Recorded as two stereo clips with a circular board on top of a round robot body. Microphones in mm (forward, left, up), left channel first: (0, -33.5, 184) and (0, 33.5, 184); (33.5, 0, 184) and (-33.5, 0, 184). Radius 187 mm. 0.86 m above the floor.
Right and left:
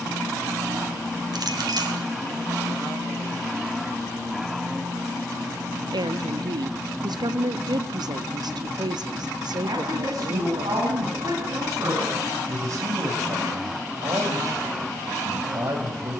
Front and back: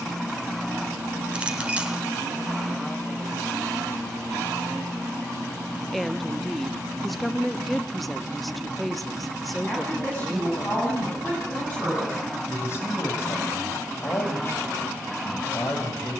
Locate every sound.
1.3 s a clink: 110° left, 3 m
5.9 s a woman speaking: 90° left, 1.5 m
9.7 s a woman speaking: 65° left, 9.5 m
12.5 s a man speaking: 50° left, 6 m